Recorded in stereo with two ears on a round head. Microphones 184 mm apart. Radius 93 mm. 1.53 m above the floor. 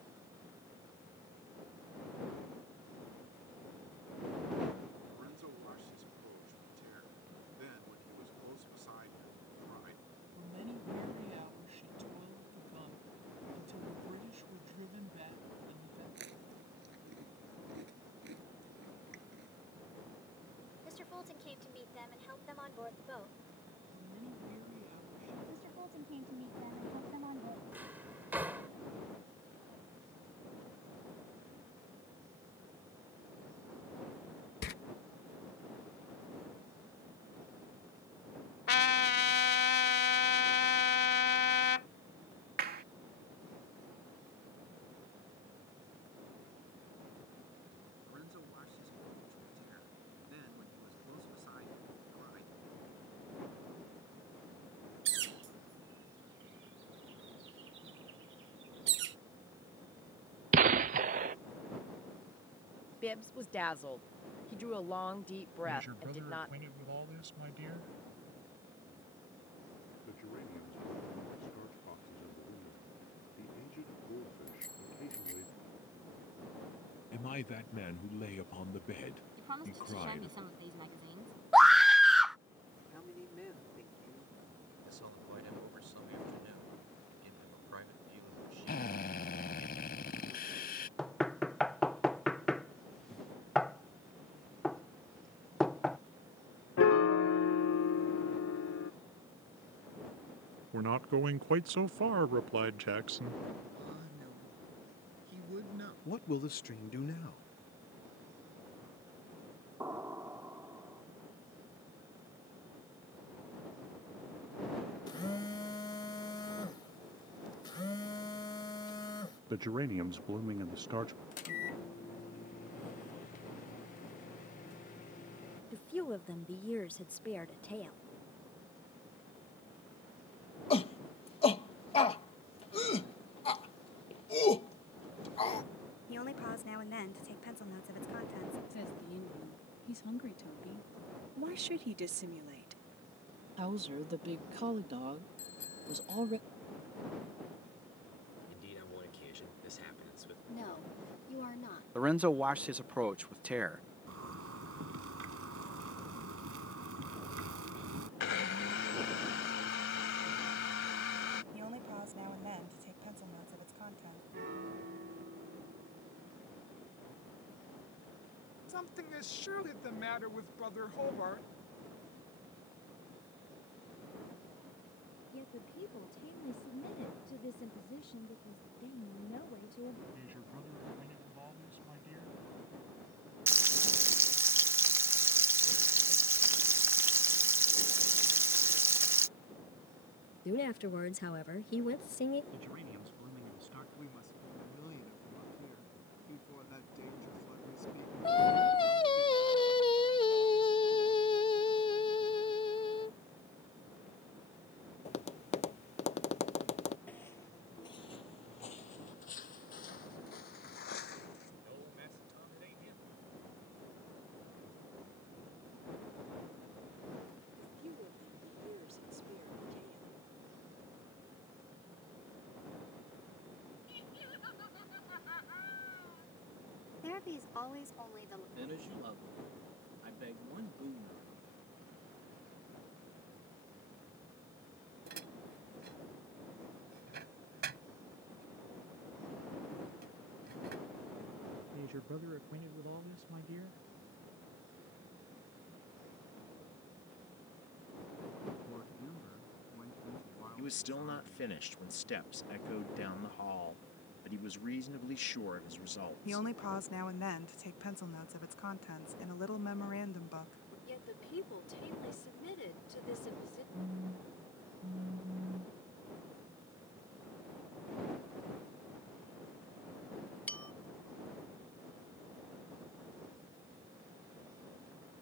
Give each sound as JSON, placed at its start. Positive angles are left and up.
{"t": 5.1, "sound": "a man speaking", "side_deg": -85}
{"t": 10.4, "sound": "a woman speaking", "side_deg": -35}
{"t": 16.1, "sound": "chewing", "side_deg": -60}
{"t": 20.9, "sound": "a woman speaking", "side_deg": 0}
{"t": 23.9, "sound": "a woman speaking", "side_deg": -35}
{"t": 25.5, "sound": "a woman speaking", "side_deg": -30}
{"t": 27.7, "sound": "a drawer", "side_deg": -10}
{"t": 34.6, "sound": "a door slam", "side_deg": 50}
{"t": 38.7, "sound": "a trumpet", "side_deg": 55}
{"t": 42.6, "sound": "a clap", "side_deg": -50}
{"t": 48.1, "sound": "a man speaking", "side_deg": -60}
{"t": 55.0, "sound": "a bird", "side_deg": -60}
{"t": 60.5, "sound": "a gunshot", "side_deg": -35}
{"t": 63.0, "sound": "a woman speaking", "side_deg": 10}
{"t": 65.6, "sound": "a man speaking", "side_deg": -65}
{"t": 70.1, "sound": "a man speaking", "side_deg": 55}
{"t": 74.5, "sound": "a bicycle bell", "side_deg": 0}
{"t": 77.1, "sound": "a man speaking", "side_deg": 40}
{"t": 79.4, "sound": "a woman speaking", "side_deg": -20}
{"t": 81.5, "sound": "a scream", "side_deg": 0}
{"t": 82.9, "sound": "a woman speaking", "side_deg": 5}
{"t": 84.8, "sound": "a man speaking", "side_deg": -75}
{"t": 88.7, "sound": "a drill", "side_deg": 50}
{"t": 91.0, "sound": "knocking", "side_deg": 0}
{"t": 96.8, "sound": "a piano", "side_deg": 65}
{"t": 100.7, "sound": "a man speaking", "side_deg": -65}
{"t": 103.8, "sound": "a woman speaking", "side_deg": -55}
{"t": 106.0, "sound": "a man speaking", "side_deg": 50}
{"t": 109.8, "sound": "an explosion", "side_deg": -10}
{"t": 115.1, "sound": "a phone buzzing", "side_deg": 20}
{"t": 119.5, "sound": "a man speaking", "side_deg": -20}
{"t": 121.3, "sound": "a microwave", "side_deg": 40}
{"t": 125.7, "sound": "a woman speaking", "side_deg": 10}
{"t": 130.7, "sound": "a shout", "side_deg": 30}
{"t": 136.1, "sound": "a woman speaking", "side_deg": 45}
{"t": 138.7, "sound": "a woman speaking", "side_deg": 45}
{"t": 141.4, "sound": "a woman speaking", "side_deg": -50}
{"t": 143.6, "sound": "a woman speaking", "side_deg": -30}
{"t": 145.4, "sound": "a bicycle bell", "side_deg": 35}
{"t": 148.5, "sound": "a man speaking", "side_deg": 70}
{"t": 150.5, "sound": "a woman speaking", "side_deg": 40}
{"t": 151.9, "sound": "a man speaking", "side_deg": -5}
{"t": 154.1, "sound": "a zipper", "side_deg": -70}
{"t": 158.2, "sound": "a blender", "side_deg": 65}
{"t": 161.5, "sound": "a woman speaking", "side_deg": -30}
{"t": 164.3, "sound": "a piano", "side_deg": -50}
{"t": 168.7, "sound": "a woman speaking", "side_deg": 60}
{"t": 175.3, "sound": "a woman speaking", "side_deg": 45}
{"t": 180.1, "sound": "a man speaking", "side_deg": -10}
{"t": 183.5, "sound": "frying", "side_deg": -10}
{"t": 190.4, "sound": "a woman speaking", "side_deg": 45}
{"t": 192.5, "sound": "a man speaking", "side_deg": -80}
{"t": 194.0, "sound": "a woman speaking", "side_deg": 15}
{"t": 198.2, "sound": "singing", "side_deg": 25}
{"t": 205.1, "sound": "tapping", "side_deg": 30}
{"t": 207.1, "sound": "footsteps", "side_deg": 10}
{"t": 211.6, "sound": "a man speaking", "side_deg": -50}
{"t": 217.6, "sound": "a woman speaking", "side_deg": -35}
{"t": 223.9, "sound": "laughter", "side_deg": 25}
{"t": 227.0, "sound": "a woman speaking", "side_deg": 15}
{"t": 228.6, "sound": "a man speaking", "side_deg": -45}
{"t": 235.1, "sound": "dishes clattering", "side_deg": -55}
{"t": 241.7, "sound": "a man speaking", "side_deg": -60}
{"t": 248.6, "sound": "a man speaking", "side_deg": 15}
{"t": 250.6, "sound": "a man speaking", "side_deg": 60}
{"t": 256.2, "sound": "a woman speaking", "side_deg": 80}
{"t": 260.9, "sound": "a woman speaking", "side_deg": 65}
{"t": 263.7, "sound": "a phone buzzing", "side_deg": -25}
{"t": 270.5, "sound": "a bell", "side_deg": 10}